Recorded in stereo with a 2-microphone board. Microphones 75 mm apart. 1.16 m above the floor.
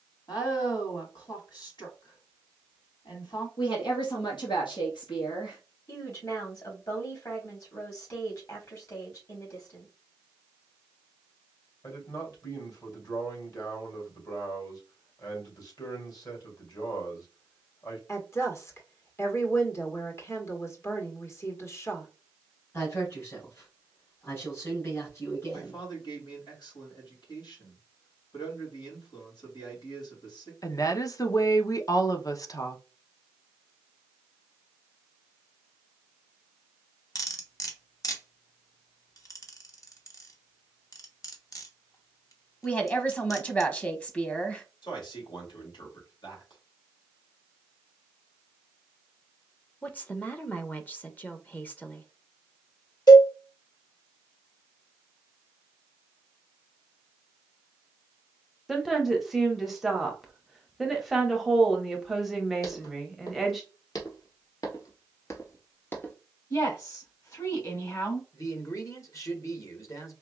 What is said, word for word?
Oh, a clock struck. And thought we had ever so much about Shakespeare. Huge mounds of bony fragments rose stage after stage in the distance. Had it not been for the drawing down of the brows and the stern set of the jaws, I... At dusk, every window where a candle was burning received a shock. Divert yourself. I shall soon be at you again. My father gave me an excellent education, but under the influence of the ideas of the sick. And that is the way we all of us talk. We had ever so much about Shakespeare. So I seek one to interpret that. What's the matter, my wench? Said Job hastily. Sometimes it seemed to stop. Then it found a hole in the opposing masonry and edged... Yes, three anyhow. The ingredients should be used as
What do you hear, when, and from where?
0.3 s a woman speaking: 70° left (ahead or behind), 2 m
3.6 s a woman speaking: 85° left, 1.4 m
5.9 s a woman speaking: 50° left (ahead or behind), 3 m
11.8 s a man speaking: 50° left (ahead or behind), 2.5 m
18.1 s a woman speaking: 40° left (ahead or behind), 1.6 m
22.7 s a man speaking: 45° left (ahead or behind), 2.5 m
25.5 s a man speaking: 75° left (ahead or behind), 2.5 m
30.6 s a woman speaking: 50° left (ahead or behind), 0.7 m
37.1 s cutlery clinking: 50° left (ahead or behind), 1.0 m
42.6 s a woman speaking: 20° left (ahead or behind), 1.2 m
44.8 s a man speaking: 80° left, 2.5 m
49.8 s a woman speaking: 20° left (ahead or behind), 0.8 m
53.1 s a cowbell: 60° left (ahead or behind), 3 m
58.7 s a woman speaking: centre (ahead or behind), 1.0 m
62.6 s footsteps: 45° left (ahead or behind), 2.5 m; by 66.2 s 25° left (ahead or behind), 1.4 m
66.5 s a woman speaking: 45° left (ahead or behind), 2.5 m
68.3 s a man speaking: 45° left (ahead or behind), 1.5 m